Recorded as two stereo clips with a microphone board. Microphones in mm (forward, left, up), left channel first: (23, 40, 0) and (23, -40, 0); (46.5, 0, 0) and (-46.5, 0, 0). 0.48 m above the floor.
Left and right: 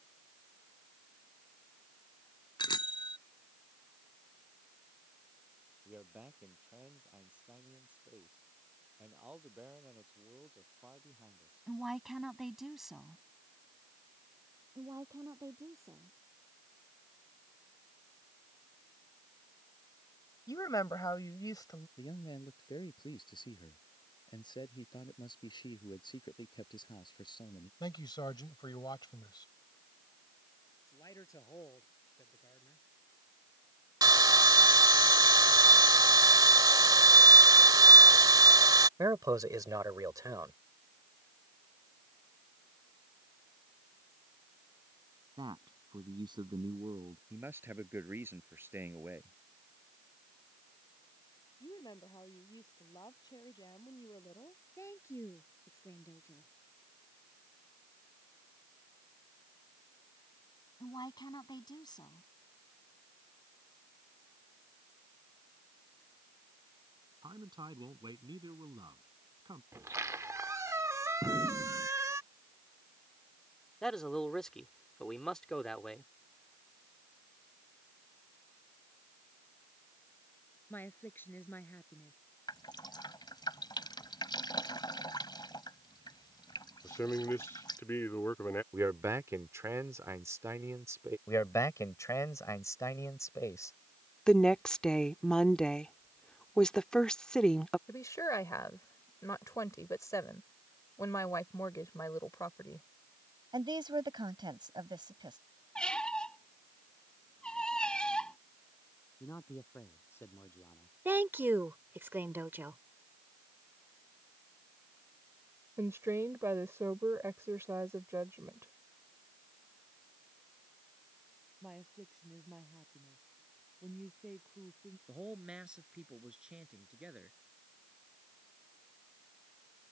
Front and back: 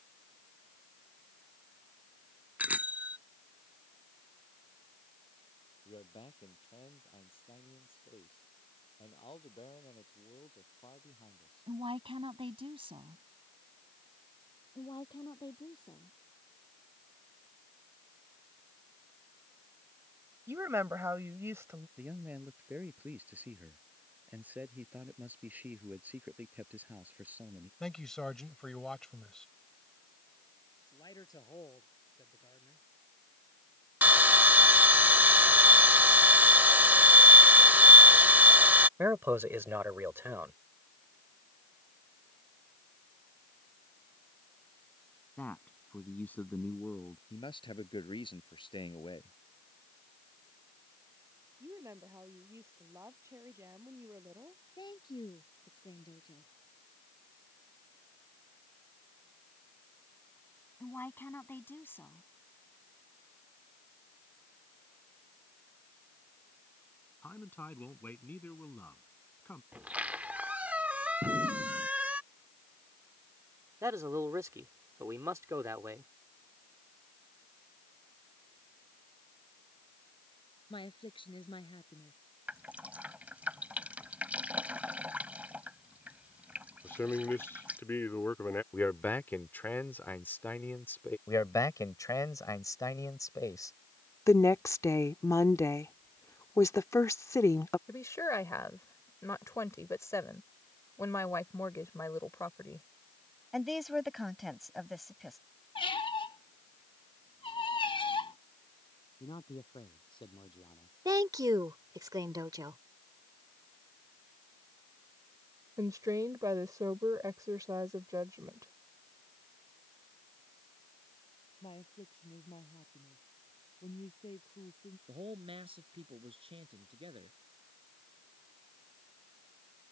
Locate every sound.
2.6 s a bicycle bell: 105° left
5.8 s a man speaking: 15° right
11.7 s a woman speaking: 175° right
14.8 s a woman speaking: 40° right
20.5 s a woman speaking: 120° left
22.0 s a man speaking: 110° left
27.8 s a man speaking: 85° left
30.9 s a man speaking: 45° left
34.0 s a bell: 110° right
39.0 s a man speaking: 120° right
45.4 s a man speaking: 70° right
47.3 s a man speaking: 30° right
51.6 s a woman speaking: 120° left
54.8 s a woman speaking: 35° left
60.8 s a woman speaking: 65° left
67.2 s a man speaking: 70° right
69.7 s a squeak: 110° right
71.2 s an explosion: 175° left
73.8 s a man speaking: 165° left
80.7 s a woman speaking: 25° left
82.5 s dripping: 105° left
86.8 s a man speaking: 50° left
88.7 s a man speaking: 60° right
91.3 s a man speaking: 45° left
94.3 s a woman speaking: 20° left
97.9 s a woman speaking: 50° left
103.5 s a woman speaking: 90° right
105.8 s a squeak: 10° left
109.2 s a man speaking: 30° left
111.0 s a woman speaking: 145° right
115.8 s a woman speaking: 140° right
121.6 s a woman speaking: 5° right
125.1 s a man speaking: 170° right